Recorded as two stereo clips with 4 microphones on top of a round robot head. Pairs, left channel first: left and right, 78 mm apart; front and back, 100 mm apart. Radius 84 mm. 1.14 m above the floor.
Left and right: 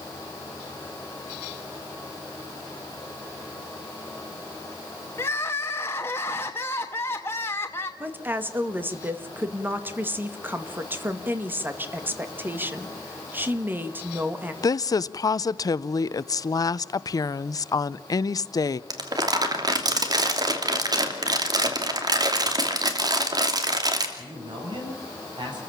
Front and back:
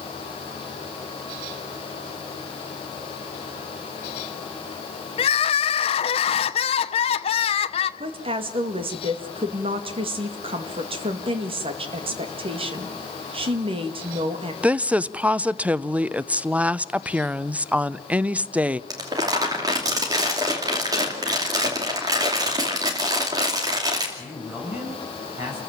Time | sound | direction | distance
5.2 | crying | 20° left | 0.8 m
8.0 | a woman speaking | 155° right | 2 m
14.6 | a woman speaking | 105° left | 0.7 m
18.9 | crumpling | 125° right | 3 m
24.2 | a man speaking | 105° right | 8.5 m